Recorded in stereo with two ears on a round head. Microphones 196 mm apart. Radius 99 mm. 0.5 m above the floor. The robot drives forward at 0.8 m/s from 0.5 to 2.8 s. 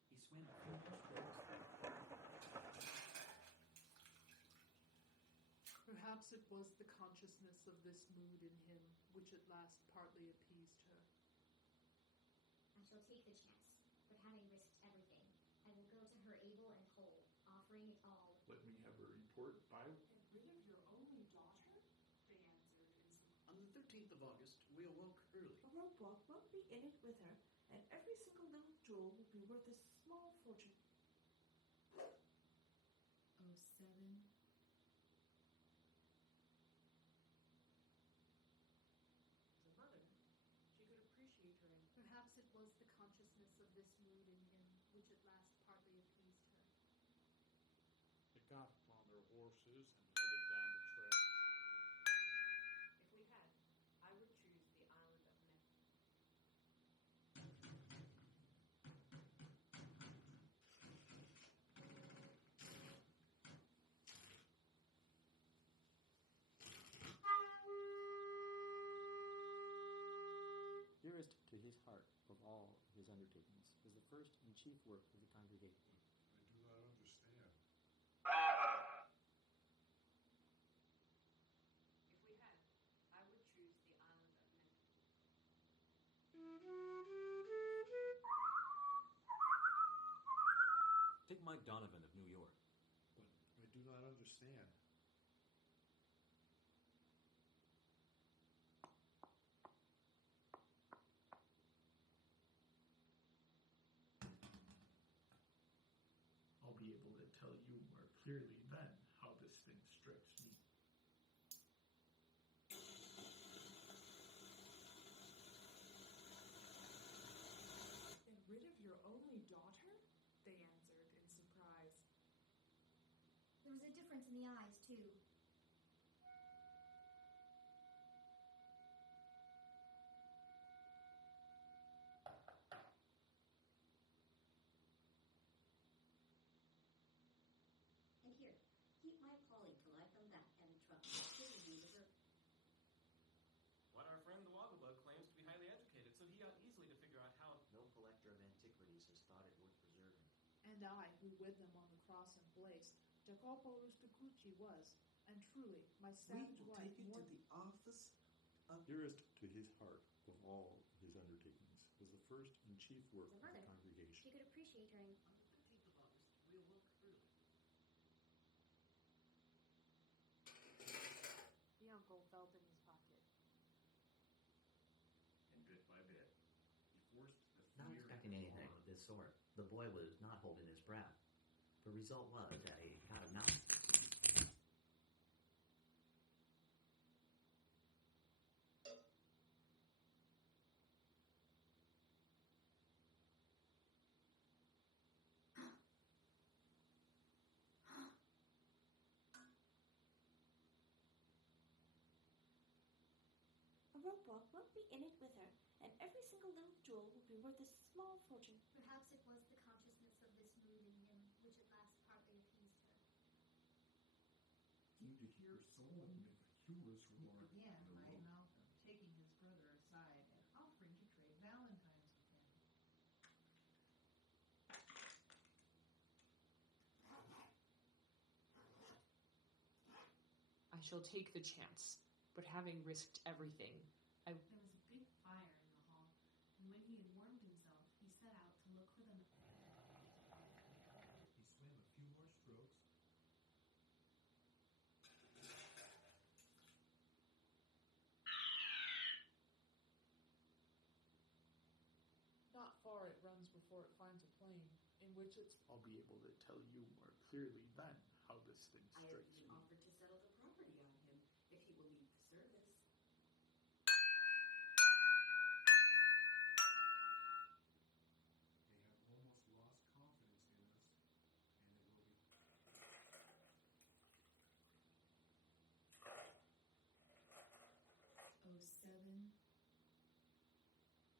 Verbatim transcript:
He swam a few more strokes. Perhaps it was the consciousness of this mood in him which at last partly appeased her. I shall take the chance, but having risked everything, I will go to her able and whole, offering it all. Let me have a report by... Get rid of your only daughter? They answered in some... On the thirteenth of August, we awoke early. A rope walk won't be in it with her, and every single little jewel will be worth a small fortune. Oh, seven... As a mother, she could appreciate her. And perhaps it was the consciousness of this mood in him which at last partly appeased her. They got upon their horses and headed down the trail. If we had, I would choose the island of Dearest to his heart of all his undertakings is the first and chief work of the congregation. I do not understand. If we had, I would choose the island of men. Take Mike Donovan of New York. But I do not understand. I'll be able to tell you more clearly then how this thing strikes me. Get rid of your only daughter? They answered in surprise. There was a difference in the eyes, too. And here, keep my calling till I come back and trust you deserve. What our friend the Wogglebug claims to be highly educated, so he ought easily to figure out how... No collector of antiquities has thought it worth preserving. And I, who wed them on the cross and blazed, Jacopo Rusticucci was, and truly, my savage wife... We will take it more... to the office of... Dearest to his heart of all his undertakings was the first and chief work of the congregation. She could appreciate her in... On the fifteenth of August, we awoke early. The uncle felt in his pocket. And bit by bit, he forced the fear... Not expecting anything of this sort, the boy was not holding his breath. The result was that he got a knock. A rope walk won't be in it with her, and every single little jewel will be worth a small fortune. Perhaps it was the consciousness of this mood in him which at last partly appeased her. Seemed to hear someone make a humorous remark. Again, by Malcolm, taking his brother aside and offering to trade valentines with him. I shall take the chance. But having risked everything, I... There was a big fire in the hall, and when he had warmed himself, he set out to look for them. He swam a few more strokes. Not far it runs before it finds a plain, in which it's... I'll be able to tell you more clearly then how this thing strikes me. I have been offered to settle the property on him, if he will leave the service. They have almost lost confidence in us, and it will be... Oh, seven...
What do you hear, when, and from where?
0.1 s a man speaking: 30° right (ahead or behind), 3 m; by 1.5 s 40° right (ahead or behind), 2.5 m
2.4 s cutlery clinking: 70° right (ahead or behind), 1.7 m; by 5.8 s 80° right, 1.7 m
5.9 s a woman speaking: 40° left (ahead or behind), 1.1 m
12.8 s a woman speaking: 50° left (ahead or behind), 1.9 m
18.5 s a man speaking: 30° right (ahead or behind), 1.5 m
20.1 s a woman speaking: 70° left (ahead or behind), 5 m
23.5 s a man speaking: 45° left (ahead or behind), 1.8 m
25.6 s a woman speaking: 45° right (ahead or behind), 1.8 m
31.9 s a whoosh: 75° left (ahead or behind), 2 m
33.4 s a woman speaking: 75° left (ahead or behind), 4 m
39.6 s a woman speaking: 50° right (ahead or behind), 2 m
42.0 s a woman speaking: 40° left (ahead or behind), 1.3 m
48.3 s a man speaking: 30° left (ahead or behind), 1.1 m
50.2 s an alarm: 55° left (ahead or behind), 0.8 m
53.0 s a woman speaking: 40° left (ahead or behind), 2 m
57.4 s a gunshot: 60° left (ahead or behind), 5.5 m
62.6 s tearing paper: 40° left (ahead or behind), 1.7 m
67.2 s a flute: 55° left (ahead or behind), 4 m
71.0 s a man speaking: 20° left (ahead or behind), 0.8 m
75.8 s a man speaking: 45° right (ahead or behind), 2.5 m
78.2 s an alarm: 5° right (ahead or behind), 0.9 m
82.1 s a woman speaking: 45° right (ahead or behind), 3 m
86.3 s a flute: centre (ahead or behind), 0.7 m
88.2 s a bird: 10° right (ahead or behind), 1.1 m
91.3 s a man speaking: 25° left (ahead or behind), 0.9 m
93.2 s a man speaking: 40° left (ahead or behind), 1.3 m
98.8 s knocking: 10° right (ahead or behind), 0.5 m
104.2 s a clunk: 65° right (ahead or behind), 1.1 m
106.6 s a man speaking: 65° left (ahead or behind), 4.5 m
110.4 s a dropped coin: 25° right (ahead or behind), 1.1 m
112.7 s boiling: 30° left (ahead or behind), 0.7 m
118.3 s a woman speaking: 55° left (ahead or behind), 1.7 m
123.6 s a woman speaking: 65° right (ahead or behind), 2 m
126.2 s a flute: 50° right (ahead or behind), 3 m
132.3 s knocking: 20° right (ahead or behind), 2.0 m
138.2 s a woman speaking: 65° left (ahead or behind), 5 m
141.0 s breaking glass: 60° left (ahead or behind), 3.5 m
143.9 s a man speaking: 65° right (ahead or behind), 2.5 m
147.7 s a man speaking: 20° right (ahead or behind), 1.2 m
150.6 s a woman speaking: 40° left (ahead or behind), 1.5 m
156.3 s a woman speaking: 65° right (ahead or behind), 2 m
158.9 s a man speaking: 40° left (ahead or behind), 1.0 m
163.2 s a woman speaking: 40° right (ahead or behind), 1.3 m
165.2 s a man speaking: 75° left (ahead or behind), 4.5 m
170.5 s cutlery clinking: 40° left (ahead or behind), 0.9 m
171.8 s a woman speaking: 15° right (ahead or behind), 0.7 m
175.5 s a man speaking: 60° left (ahead or behind), 4 m
177.8 s a man speaking: 45° left (ahead or behind), 1.7 m
182.5 s tearing paper: 5° right (ahead or behind), 0.6 m
188.8 s a cowbell: 20° right (ahead or behind), 1.1 m
195.6 s a gasp: 65° left (ahead or behind), 5 m
199.3 s dishes clattering: 45° right (ahead or behind), 2.5 m
203.9 s a woman speaking: 25° right (ahead or behind), 1.3 m
208.7 s a woman speaking: 70° left (ahead or behind), 3.5 m
215.0 s a man speaking: 70° left (ahead or behind), 4 m
217.2 s a woman speaking: 70° left (ahead or behind), 3.5 m
223.2 s crushing: 50° left (ahead or behind), 1.7 m
226.8 s a zipper: 90° left, 3.5 m
230.7 s a woman speaking: 20° right (ahead or behind), 1.0 m
234.5 s a woman speaking: 60° left (ahead or behind), 3.5 m
239.3 s boiling: 5° right (ahead or behind), 1.8 m
241.4 s a man speaking: 50° left (ahead or behind), 4 m
245.0 s cutlery clinking: 55° left (ahead or behind), 4.5 m
248.3 s a fire alarm: 50° left (ahead or behind), 5.5 m
252.5 s a woman speaking: 25° left (ahead or behind), 1.7 m
255.7 s a man speaking: 20° left (ahead or behind), 0.9 m
258.9 s a woman speaking: 65° left (ahead or behind), 5 m
263.9 s an alarm: 55° left (ahead or behind), 1.6 m
268.7 s a man speaking: 55° left (ahead or behind), 4 m
272.3 s cutlery clinking: 10° left (ahead or behind), 1.2 m
278.4 s a woman speaking: 45° left (ahead or behind), 3.5 m